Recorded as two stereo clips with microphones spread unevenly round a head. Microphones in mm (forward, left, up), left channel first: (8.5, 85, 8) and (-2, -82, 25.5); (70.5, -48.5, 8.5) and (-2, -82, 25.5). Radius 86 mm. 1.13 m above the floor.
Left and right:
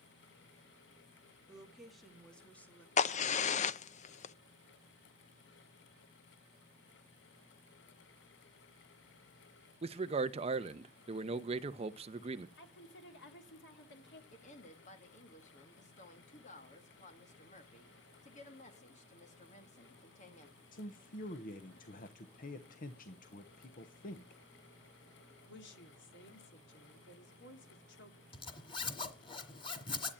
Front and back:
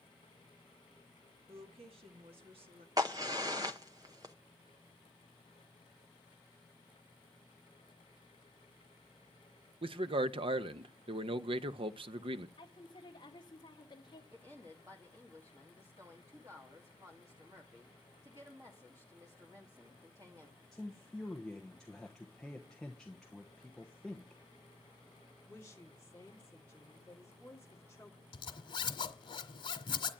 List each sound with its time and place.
1.5 s a woman speaking: straight behind, 2 m; by 2.9 s 165° left, 1.7 m
3.0 s a crack: 135° left, 0.6 m
9.8 s a man speaking: 150° right, 0.7 m
12.6 s a woman speaking: 70° left, 3 m
14.3 s a woman speaking: 135° left, 2 m
20.7 s a man speaking: 100° left, 1.0 m
25.5 s a woman speaking: 105° left, 2.5 m
28.3 s a zipper: 25° left, 1.6 m